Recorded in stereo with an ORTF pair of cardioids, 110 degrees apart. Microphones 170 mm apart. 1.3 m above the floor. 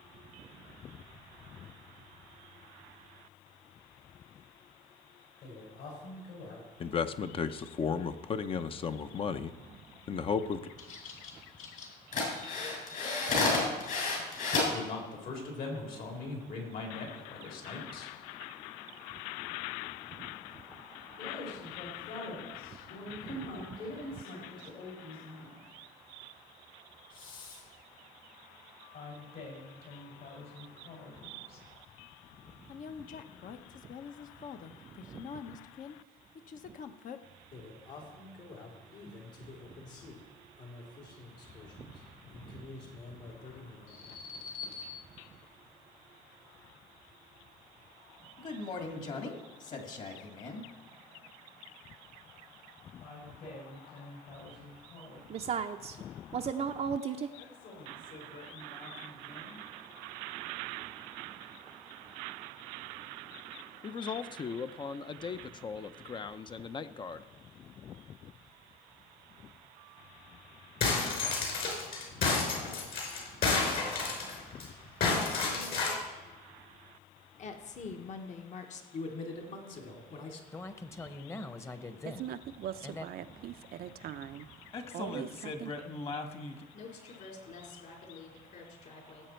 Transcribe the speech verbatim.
Investment takes the form of putting in a sum of money in the hope of... You're not the first of them who saw me wring my neck by the snipes. And young Jack writes as well as his father, pretty nigh, Mister Flynn, which is a comfort. They would often go out even to the open sea on their fishing excursions, in canoes manned by thirty men. Good morning, Johnny, said the shaggy man. Besides, was it not all due to... We resolved to upon a day patrol of the grounds and a night guard. At sea, Monday, March... You admitted it months ago, when I... No, I can tell you now as I did then. It's nothing was to buy a piece at a time. Excellent, said Breton, laughing. Notes traversed less rapidly the curved driveway,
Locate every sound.
5.4 s a man speaking: 65° left, 7 m
6.8 s a man speaking: 35° left, 0.8 m
10.8 s a bird: 50° left, 4 m
12.1 s a drill: 55° left, 7 m
14.7 s a man speaking: 60° left, 4 m
21.2 s a woman speaking: 60° left, 4 m
27.1 s a hiss: 65° left, 4.5 m
28.9 s a woman speaking: 65° left, 6.5 m
32.7 s a woman speaking: 50° left, 1.1 m
37.5 s a man speaking: 70° left, 4 m
43.9 s an alarm: 60° left, 5 m
48.4 s a man speaking: 45° left, 2.5 m
53.0 s a woman speaking: 65° left, 7.5 m
55.3 s a woman speaking: 45° right, 0.6 m
57.4 s a man speaking: 70° left, 5.5 m
63.8 s a man speaking: 30° left, 0.7 m
70.8 s breaking glass: 65° left, 5.5 m
77.4 s a woman speaking: 45° left, 1.5 m
78.9 s a man speaking: 45° left, 3 m
80.5 s a man speaking: 15° left, 1.1 m
82.0 s a woman speaking: 65° right, 0.7 m
84.7 s a man speaking: 35° left, 1.7 m
86.7 s a woman speaking: 50° left, 4.5 m